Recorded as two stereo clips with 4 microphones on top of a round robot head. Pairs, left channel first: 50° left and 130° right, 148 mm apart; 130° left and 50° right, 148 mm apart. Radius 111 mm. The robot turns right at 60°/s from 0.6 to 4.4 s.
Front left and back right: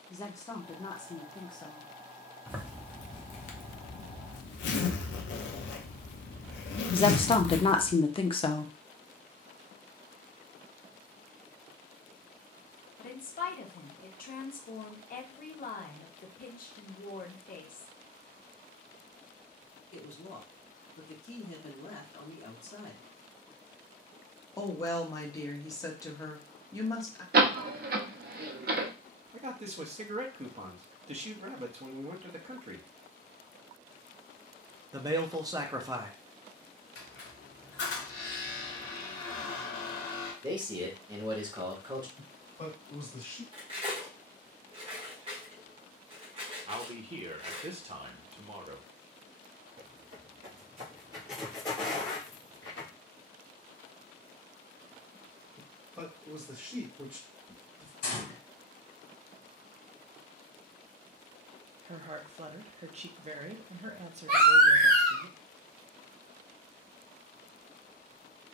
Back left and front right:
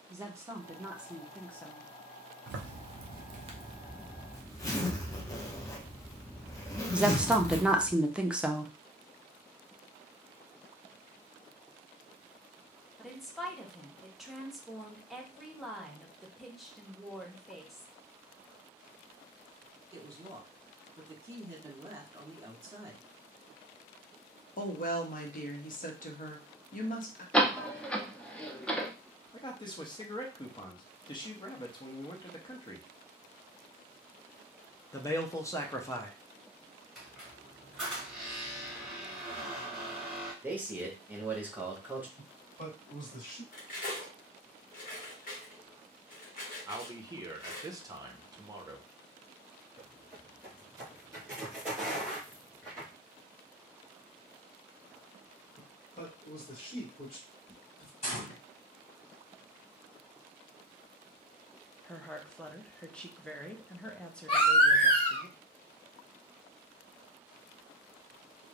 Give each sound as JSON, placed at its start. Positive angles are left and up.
{"t": 0.1, "sound": "a woman speaking", "azimuth_deg": 5, "distance_m": 0.7}
{"t": 2.5, "sound": "a zipper", "azimuth_deg": -55, "distance_m": 0.5}
{"t": 6.9, "sound": "a woman speaking", "azimuth_deg": 30, "distance_m": 0.6}
{"t": 13.0, "sound": "a woman speaking", "azimuth_deg": 40, "distance_m": 0.9}
{"t": 19.9, "sound": "a woman speaking", "azimuth_deg": 20, "distance_m": 1.2}
{"t": 24.6, "sound": "a woman speaking", "azimuth_deg": 115, "distance_m": 0.8}
{"t": 27.3, "sound": "a door slam", "azimuth_deg": -145, "distance_m": 0.5}
{"t": 29.3, "sound": "a man speaking", "azimuth_deg": -170, "distance_m": 0.8}
{"t": 34.9, "sound": "a man speaking", "azimuth_deg": -175, "distance_m": 0.6}
{"t": 37.0, "sound": "a squeak", "azimuth_deg": 40, "distance_m": 0.7}
{"t": 40.4, "sound": "a man speaking", "azimuth_deg": -115, "distance_m": 1.1}
{"t": 42.2, "sound": "a man speaking", "azimuth_deg": 80, "distance_m": 1.8}
{"t": 43.5, "sound": "cutlery clinking", "azimuth_deg": 170, "distance_m": 0.9}
{"t": 46.7, "sound": "a man speaking", "azimuth_deg": -105, "distance_m": 0.8}
{"t": 49.8, "sound": "footsteps", "azimuth_deg": -120, "distance_m": 1.2}
{"t": 55.6, "sound": "a man speaking", "azimuth_deg": 155, "distance_m": 1.0}
{"t": 58.0, "sound": "a gunshot", "azimuth_deg": 80, "distance_m": 1.5}
{"t": 61.9, "sound": "a woman speaking", "azimuth_deg": -145, "distance_m": 0.6}
{"t": 64.3, "sound": "a baby crying", "azimuth_deg": -170, "distance_m": 0.6}